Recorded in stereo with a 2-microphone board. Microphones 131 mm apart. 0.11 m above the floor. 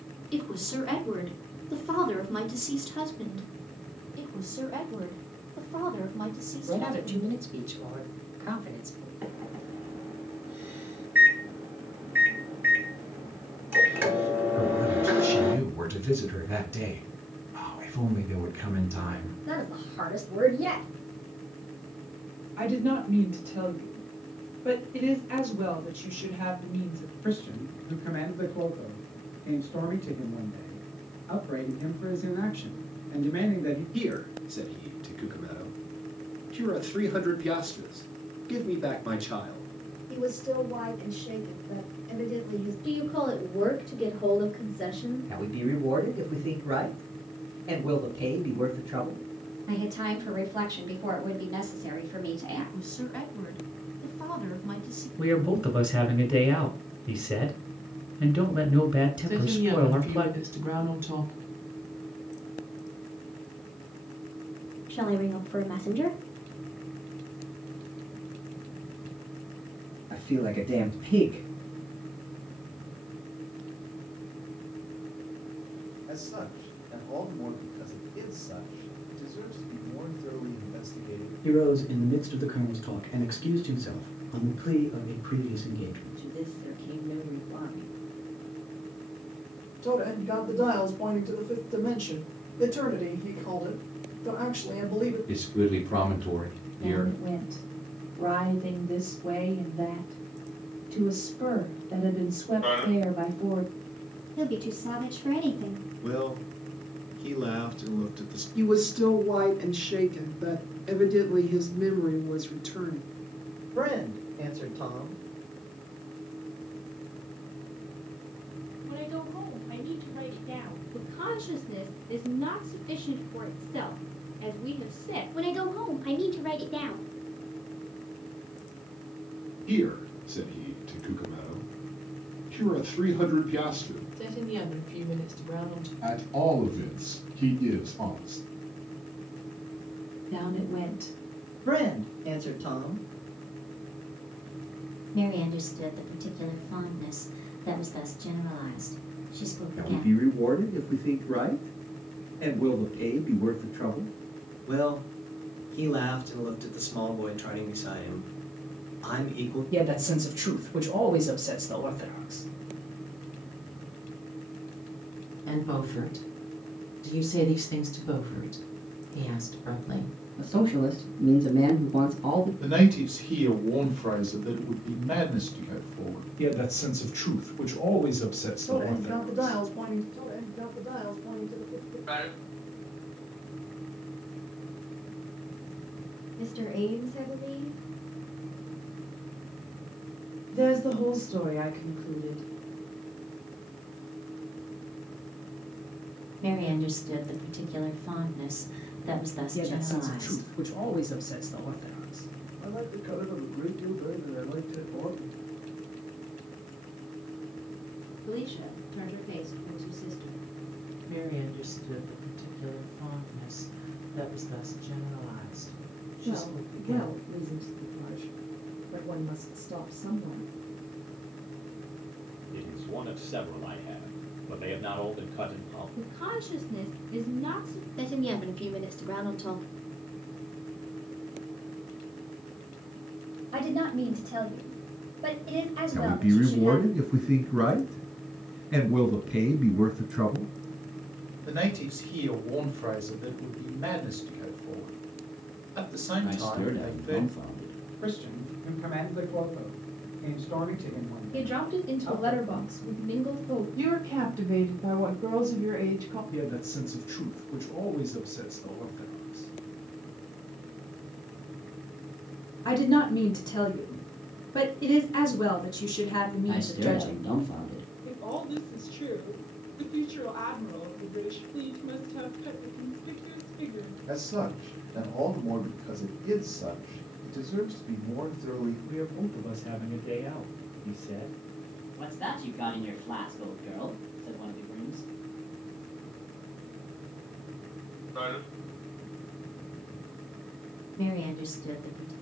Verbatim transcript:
It was Sir Edward, the father of my deceased husband. It was Sir Edward, the father of my deceased husband. Right out a two-minute speech, Lord. Confidence. She knew where to visit her that day. Oh, if only they would come in time. That is the hardest word yet. I did not mean to tell you, but it is as well that you should have the means of... Christian, who commanded the Clotho, came storming to him one day, upbraiding him for his inaction, and demanding that he... Here, said he to Cucumetto, here are three hundred piastres. Give me back my child. He was still white and shaken, but evidently his... Do you call it work to get hold of concession? Can we be rewarded if we think right? And will the pay be worth the trouble? I had time for reflection before it would be necessary for me to act. It was Sir Edward, the father of my deceased... We are both of us having a day out, he said. And don't let no bad temper spoil our plot. It's the ground on top. Shall I ring up for a messenger? I feel like a damned pig. As such, and all the more because it is such, it deserves to be more thoroughly investigated. He rose in the midst of the colonel's talk and excused himself on the plea of a previous engagement. To this there came no reply. Toda had got the dials pointing to the fifth dimension. Eternity, he called it. Though actually, I believe it... It's clearly promontory. Here. And it went, writhing this way and that, to a spur that had been swept bare by Ford. He'll be too savage for anything. Well, he laughed and looked at the... He was still white and shaken, but evidently his memory was returning. Friend, answered Tom. When I go home, I need to write it down. But consciousness is not sufficient for itself, as we have said. When I go home, I need to write it down. Here, said he to Cucumetto, here are three hundred piastres. Set in the oven a few minutes to brown on. At all events, he is honest. Down it went. Friend, answered Tom. Mary understood the particular fondness that was thus generalized. She spoke again. Can we be rewarded if we think right? And will the pay be worth the trouble? Well, he laughed and looked at the small boy trotting beside him. I'm equal... He had that sense of truth, which always upsets the orthodox. And Beaufort? Do you say these things to Beaufort? He asked abruptly. A socialist means a man who wants all the... The natives here warned Fraser that it would be madness to go forward. He had that sense of truth, which always upsets the orthodox. Got the dials pointing to the got the dials pointing to the... Right. Mister Ames, I believe? There's the whole story, I concluded. Mary understood the particular fondness that was thus yeah, generalized. That sense of truth, which always upsets the orthodox. I like the cut of it a great deal better than I liked it before. Felicia turned her face towards her sister. Mary understood the particular fondness that was thus generalized. She well, well, isn't the large, but one must stop somewhere. It is one of several I have, but they have not all been cut in pulp. The consciousness is not... Set in the oven a few minutes to brown on top. I did not mean to tell you, but it is as well... Can we be rewarded if we think right? And will the pay be worth the trouble? The natives here warned Fraser that it would be madness to go forward. At the same I time, they fed Christian, who commanded the Clotho, came storming to him one day. He dropped it into a letterbox with mingled hope. You are captivated by what girls of your age call... Yeah, that sense of truth, which always upsets the orthodox. I did not mean to tell you, but it is as well that you should have the means of judging. Dumbfounded. If all this is true, the future admiral of the British fleet must have cut a conspicuous figure. As such, and all the more because it is such, it deserves to be more thoroughly... We are both of us having a day out, he said. What's that you've got in your flask, old girl? Said one of the grooms. Mary understood the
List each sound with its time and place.
0.3 s a woman speaking: centre (ahead or behind), 1.8 m
4.2 s a woman speaking: 25° right (ahead or behind), 2.5 m
6.7 s a man speaking: 20° right (ahead or behind), 1.3 m
9.2 s a microwave: 15° right (ahead or behind), 1.1 m
14.6 s a man speaking: 15° right (ahead or behind), 1.2 m
19.5 s a woman speaking: 5° right (ahead or behind), 2 m
22.6 s a woman speaking: 15° right (ahead or behind), 2.5 m
27.2 s a man speaking: 20° left (ahead or behind), 1.8 m
33.9 s a man speaking: centre (ahead or behind), 1.1 m
40.1 s a woman speaking: 5° right (ahead or behind), 2.5 m
42.8 s a woman speaking: centre (ahead or behind), 1.7 m
45.3 s a man speaking: 20° right (ahead or behind), 1.3 m
49.7 s a woman speaking: 25° right (ahead or behind), 1.7 m
52.5 s a woman speaking: 10° left (ahead or behind), 1.1 m
55.2 s a man speaking: 10° right (ahead or behind), 1.1 m
59.3 s a woman speaking: 15° right (ahead or behind), 1.1 m
64.9 s a woman speaking: 15° left (ahead or behind), 1.3 m
70.1 s a man speaking: 35° right (ahead or behind), 2.5 m
76.1 s a man speaking: 25° right (ahead or behind), 3 m
81.4 s a man speaking: 20° left (ahead or behind), 1.2 m
86.2 s a woman speaking: 20° right (ahead or behind), 1.5 m
89.8 s a woman speaking: centre (ahead or behind), 2.5 m
95.3 s a man speaking: 10° left (ahead or behind), 1.9 m
96.8 s a woman speaking: 5° right (ahead or behind), 2.5 m
102.6 s a man speaking: centre (ahead or behind), 2.5 m
104.4 s a woman speaking: 35° right (ahead or behind), 3 m
106.0 s a man speaking: 5° right (ahead or behind), 1.1 m
108.5 s a woman speaking: 5° right (ahead or behind), 1.3 m
113.8 s a man speaking: 15° right (ahead or behind), 3 m
118.8 s a woman speaking: 25° right (ahead or behind), 3 m
120.9 s a woman speaking: 35° right (ahead or behind), 2 m
125.3 s a woman speaking: centre (ahead or behind), 1.2 m
129.7 s a man speaking: 10° right (ahead or behind), 2.5 m
134.2 s a woman speaking: 5° right (ahead or behind), 3.5 m
136.0 s a man speaking: 30° right (ahead or behind), 3 m
140.3 s a woman speaking: 15° left (ahead or behind), 1.5 m
141.7 s a man speaking: 15° left (ahead or behind), 2 m
145.1 s a woman speaking: 25° left (ahead or behind), 1.7 m
149.8 s a man speaking: 20° left (ahead or behind), 1.8 m
154.7 s a man speaking: 15° left (ahead or behind), 1.3 m
159.7 s a man speaking: 25° right (ahead or behind), 2.5 m
165.5 s a woman speaking: 20° left (ahead or behind), 1.6 m
170.4 s a man speaking: 40° right (ahead or behind), 1.6 m
172.6 s a man speaking: 5° right (ahead or behind), 2.5 m
176.4 s a man speaking: 20° left (ahead or behind), 2 m
178.7 s a woman speaking: 20° left (ahead or behind), 1.6 m
180.1 s a woman speaking: 40° right (ahead or behind), 2 m
182.1 s a man speaking: 10° left (ahead or behind), 1.3 m
186.4 s a woman speaking: 25° left (ahead or behind), 1.4 m
190.5 s a woman speaking: 20° right (ahead or behind), 2.5 m
196.4 s a woman speaking: 15° right (ahead or behind), 1.6 m
199.5 s a man speaking: 30° left (ahead or behind), 1.2 m
202.6 s a man speaking: 15° right (ahead or behind), 2.5 m
208.3 s a woman speaking: 25° left (ahead or behind), 1.8 m
211.1 s a woman speaking: 20° right (ahead or behind), 1.1 m
216.2 s a woman speaking: 40° right (ahead or behind), 2.0 m
222.5 s a man speaking: 45° right (ahead or behind), 2.5 m
226.0 s a woman speaking: 40° right (ahead or behind), 1.6 m
228.0 s a woman speaking: 10° left (ahead or behind), 1.1 m
233.5 s a woman speaking: 30° right (ahead or behind), 3 m
235.9 s a man speaking: 5° right (ahead or behind), 1.4 m
241.4 s a man speaking: 20° right (ahead or behind), 1.8 m
246.2 s a man speaking: 30° left (ahead or behind), 1.2 m
248.0 s a man speaking: 30° right (ahead or behind), 3 m
251.3 s a woman speaking: 10° left (ahead or behind), 2.5 m
253.8 s a woman speaking: 25° right (ahead or behind), 2 m
256.3 s a man speaking: 20° left (ahead or behind), 1.3 m
262.6 s a woman speaking: 30° left (ahead or behind), 1.4 m
266.5 s a man speaking: 25° left (ahead or behind), 1.2 m
268.1 s a woman speaking: 30° left (ahead or behind), 1.2 m
274.1 s a man speaking: 25° right (ahead or behind), 1.8 m
278.9 s a man speaking: 25° left (ahead or behind), 1.6 m
282.0 s a man speaking: 10° left (ahead or behind), 2.5 m
288.1 s a man speaking: 10° right (ahead or behind), 3.5 m
291.0 s a woman speaking: 20° left (ahead or behind), 1.1 m